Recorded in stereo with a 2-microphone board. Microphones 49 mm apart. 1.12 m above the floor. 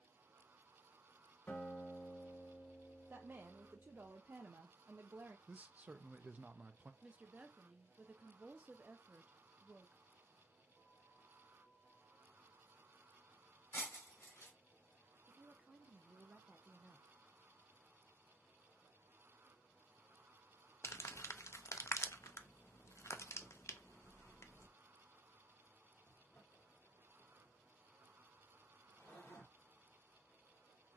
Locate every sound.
1.5 s a guitar: 40° left (ahead or behind), 3 m
3.1 s a woman speaking: 50° right (ahead or behind), 0.5 m
5.5 s a man speaking: 35° right (ahead or behind), 0.6 m
7.0 s a woman speaking: 30° right (ahead or behind), 0.8 m
13.7 s breaking glass: 65° left (ahead or behind), 2 m
15.3 s a woman speaking: 30° right (ahead or behind), 0.6 m
20.8 s crumpling: 80° left, 0.5 m
26.1 s a zipper: 80° left, 3 m